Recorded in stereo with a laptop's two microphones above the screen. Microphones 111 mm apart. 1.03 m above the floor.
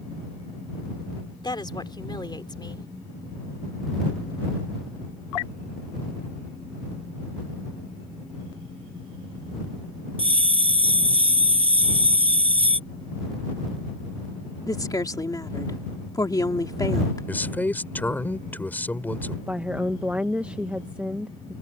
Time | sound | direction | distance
1.4 | a woman speaking | 45° left (ahead or behind) | ?
10.2 | a bell | 55° right (ahead or behind) | ?
14.7 | a woman speaking | 35° left (ahead or behind) | ?
17.3 | a man speaking | 15° left (ahead or behind) | ?
19.5 | a woman speaking | 10° right (ahead or behind) | ?